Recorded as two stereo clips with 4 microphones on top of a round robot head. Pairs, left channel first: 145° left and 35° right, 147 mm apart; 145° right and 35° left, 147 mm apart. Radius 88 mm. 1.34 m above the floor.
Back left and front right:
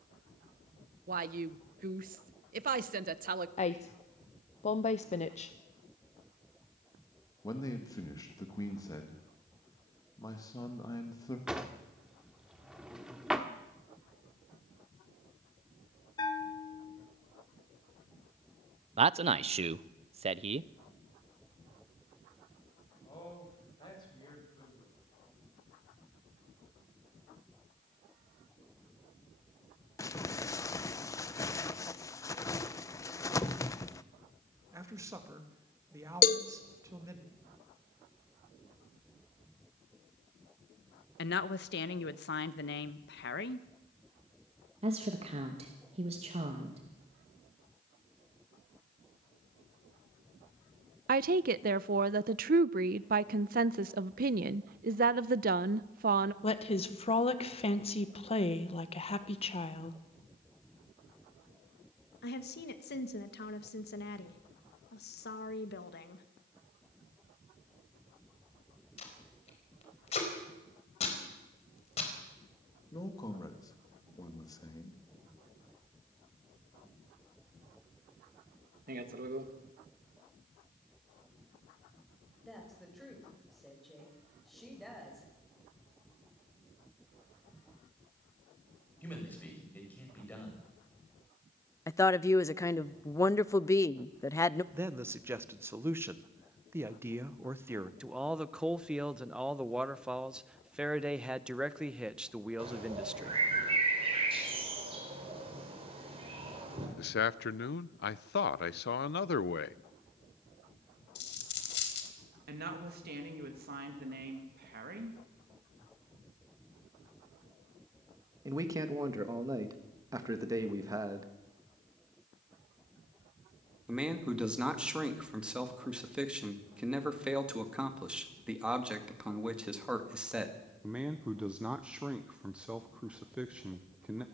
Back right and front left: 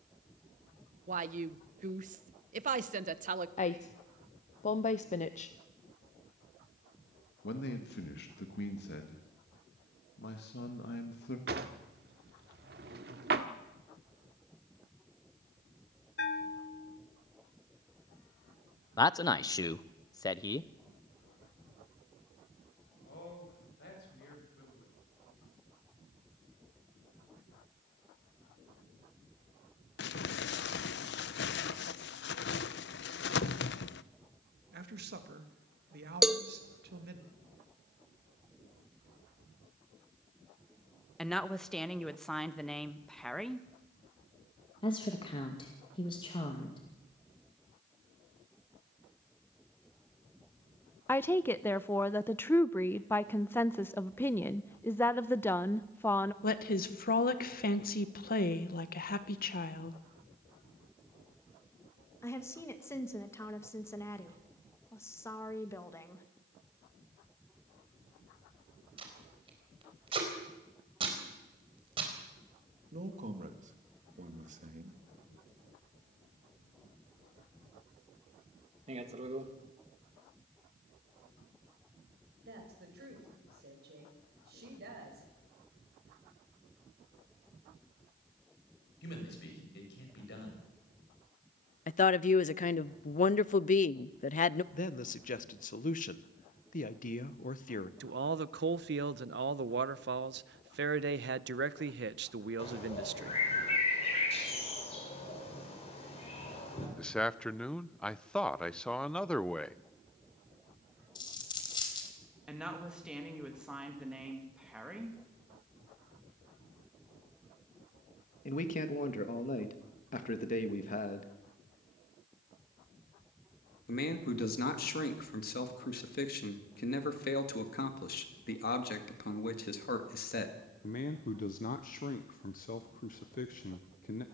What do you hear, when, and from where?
1.1 s a woman speaking: 5° right, 0.9 m
3.6 s a woman speaking: straight behind, 0.7 m
7.4 s a man speaking: 150° right, 1.8 m
11.5 s a drawer: 50° left, 1.3 m
16.2 s a bell: 155° right, 1.7 m
19.0 s a man speaking: 80° right, 0.7 m
23.1 s a man speaking: 155° right, 8 m
30.0 s crumpling: 145° right, 0.7 m
34.7 s a man speaking: 35° left, 2.5 m
36.2 s a cowbell: 125° left, 0.9 m
41.2 s a woman speaking: 130° left, 1.1 m
44.8 s a woman speaking: 85° right, 2 m
51.1 s a woman speaking: 65° right, 0.6 m
56.4 s a woman speaking: 165° right, 1.5 m
62.2 s a woman speaking: 145° left, 1.8 m
69.0 s tape being pulled: 95° left, 4.5 m
72.9 s a man speaking: 75° left, 2.5 m
78.9 s a man speaking: 10° right, 2.5 m
82.5 s a woman speaking: 55° left, 6 m
89.0 s a man speaking: 140° right, 8 m
91.9 s a woman speaking: 150° right, 0.7 m
94.7 s a man speaking: 110° right, 1.2 m
98.0 s a man speaking: 50° left, 0.7 m
102.6 s a bird: 90° right, 5.5 m
107.0 s a man speaking: 130° left, 0.6 m
111.2 s a dropped coin: 155° left, 3.5 m
112.5 s a woman speaking: 50° right, 2.5 m
118.5 s a man speaking: 105° right, 2.0 m
123.9 s a man speaking: 120° right, 2.5 m
130.8 s a man speaking: 120° right, 1.0 m